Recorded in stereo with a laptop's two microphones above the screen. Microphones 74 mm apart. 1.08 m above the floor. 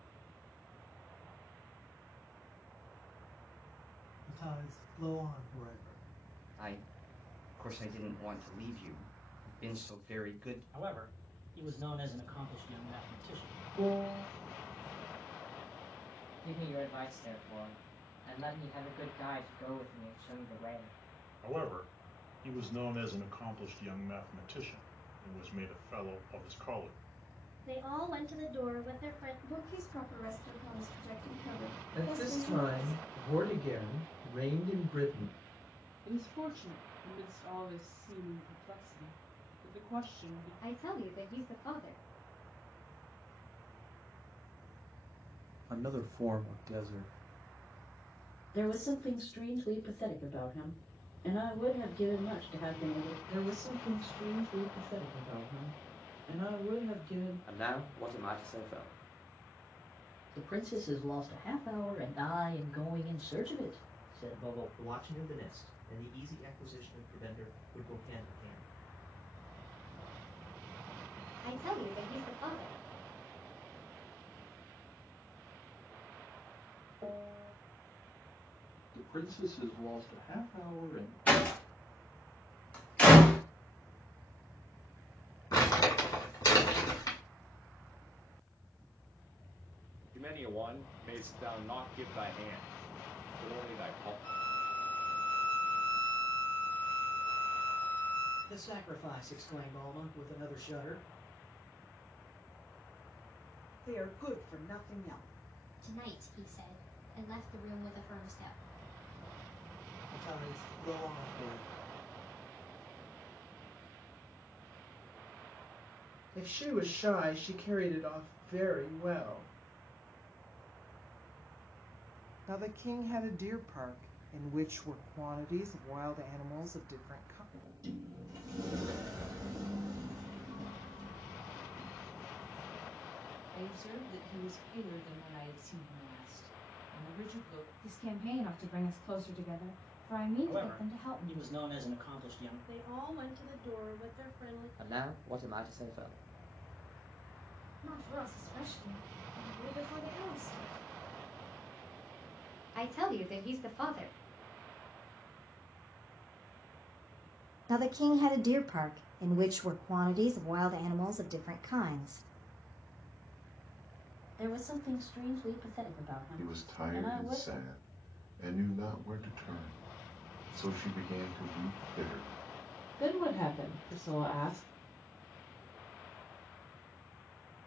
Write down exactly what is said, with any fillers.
The tides flow on forever. I, of course, I didn't want to leave you. You've been so very good. However, he was known as an accomplished young mathematician. Give me your advice, therefore, and let me have a good guide to go with me and show me the way. However, he was known as an accomplished young mathematician and was made a fellow of his calling. They all went to the door with their friend. Bookcase proper rested upon his projecting cover. At this time, Vortigern reigned in Britain. It is fortunate, amidst all this seeming perplexity, that the question... I tell you that he's the father. Another form of desert. There was something strangely pathetic about him, and I would have given much to have been able... There was something strangely pathetic about him, and I would have given... And now, what am I to say, fellow? The princess has lost a half hour, and I am going in search of it, said Bubble. The watching of the nest and the easy acquisition of provender would go hand in hand. I tell you that he's the father. The princess has lost a half hour and... Many a one mayst thou not give thy hand, but only thy palm. The sacrifice, exclaimed Alma with another shudder. They are good for nothing else. Tonight, he said, and left the room with a firm step. The tides flow on forever. If she was shy, she carried it off very well. Now the king had a deer park, in which were quantities of wild animals of different kinds. I observed that he was paler than when I had seen him last, and the rigid look... This campaign ought to bring us closer together, for I mean However, to get them to help me. He was known as an accomplished young... They all went to the door with their friendly... And now, what am I to say, fellow? Not for us especially, but a little before the arrows start. I tell you that he's the father. Now the king had a deer park, in which were quantities of wild animals of different kinds. There was something strangely pathetic about him. He was tired and, and sad, and knew not where to turn. So she began to weep bitterly. Then what happened? Priscilla asked.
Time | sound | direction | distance
4.3 | a man speaking | 60° left (ahead or behind) | 2.5 m
6.6 | a man speaking | 20° right (ahead or behind) | 1.1 m
10.7 | a man speaking | 40° right (ahead or behind) | 2 m
13.8 | a piano | 65° right (ahead or behind) | 2.5 m
16.4 | a man speaking | 70° left (ahead or behind) | 1.3 m
21.4 | a man speaking | 25° right (ahead or behind) | 1.2 m
27.7 | a woman speaking | 50° right (ahead or behind) | 1.6 m
29.4 | a woman speaking | 35° left (ahead or behind) | 1.2 m
31.9 | a woman speaking | 70° right (ahead or behind) | 1.9 m
36.0 | a woman speaking | 80° right | 1.7 m
40.6 | a woman speaking | 55° left (ahead or behind) | 0.6 m
45.7 | a man speaking | 50° right (ahead or behind) | 0.6 m
48.5 | a woman speaking | 40° left (ahead or behind) | 1.7 m
53.3 | a woman speaking | 55° right (ahead or behind) | 1.9 m
57.5 | a man speaking | 15° left (ahead or behind) | 0.7 m
60.4 | a man speaking | 5° right (ahead or behind) | 0.9 m
64.8 | a man speaking | 30° left (ahead or behind) | 2.5 m
71.4 | a woman speaking | 70° right (ahead or behind) | 1.5 m
77.0 | a piano | 60° right (ahead or behind) | 1.5 m
78.9 | a man speaking | 60° left (ahead or behind) | 1.8 m
81.3 | a door slam | 20° left (ahead or behind) | 0.8 m
85.5 | crumpling | 60° left (ahead or behind) | 1.6 m
90.2 | a man speaking | 30° right (ahead or behind) | 0.8 m
94.2 | a violin | 30° left (ahead or behind) | 2.5 m
98.5 | a man speaking | 60° left (ahead or behind) | 2 m
103.9 | a woman speaking | 30° left (ahead or behind) | 1.1 m
105.8 | a woman speaking | 40° left (ahead or behind) | 2.5 m
110.1 | a man speaking | 55° left (ahead or behind) | 1.4 m
116.3 | a woman speaking | 25° right (ahead or behind) | 1.2 m
122.5 | a woman speaking | 35° right (ahead or behind) | 0.6 m
127.5 | a sliding door | 55° right (ahead or behind) | 0.9 m
133.5 | a woman speaking | 30° left (ahead or behind) | 1.9 m
137.8 | a woman speaking | 25° left (ahead or behind) | 2 m
140.4 | a man speaking | 70° right (ahead or behind) | 1.7 m
142.7 | a woman speaking | 75° right (ahead or behind) | 1.0 m
144.8 | a man speaking | 65° right (ahead or behind) | 0.5 m
147.8 | a woman speaking | 35° right (ahead or behind) | 1.8 m
152.8 | a woman speaking | 5° right (ahead or behind) | 1.0 m
157.7 | a woman speaking | 60° right (ahead or behind) | 0.5 m
164.4 | a woman speaking | 40° right (ahead or behind) | 2 m
166.4 | a man speaking | 75° right (ahead or behind) | 1.2 m
173.0 | a woman speaking | 40° left (ahead or behind) | 0.9 m